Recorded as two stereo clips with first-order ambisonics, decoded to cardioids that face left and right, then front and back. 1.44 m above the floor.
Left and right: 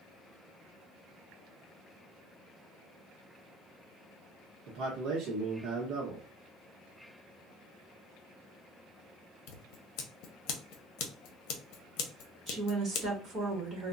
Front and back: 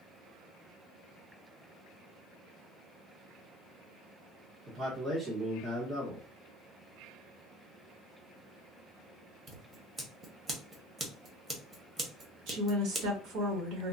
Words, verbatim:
The population meantime doubled. She went a step forward. Her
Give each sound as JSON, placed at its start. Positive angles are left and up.
{"t": 4.7, "sound": "a man speaking", "azimuth_deg": -120, "distance_m": 0.8}
{"t": 9.5, "sound": "scissors", "azimuth_deg": 105, "distance_m": 0.7}
{"t": 12.5, "sound": "a woman speaking", "azimuth_deg": -150, "distance_m": 1.1}